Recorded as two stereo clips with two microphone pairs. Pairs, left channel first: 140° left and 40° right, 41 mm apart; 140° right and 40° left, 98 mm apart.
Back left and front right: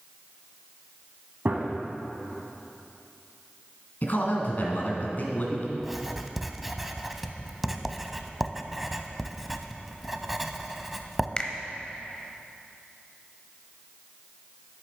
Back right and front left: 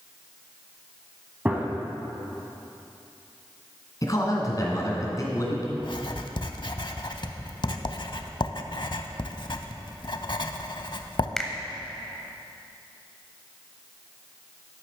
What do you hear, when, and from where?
1.4 s a gunshot: 30° right, 1.3 m
4.0 s a man speaking: 170° left, 2 m
5.8 s writing: 125° right, 0.5 m
11.4 s a finger snap: 135° left, 0.7 m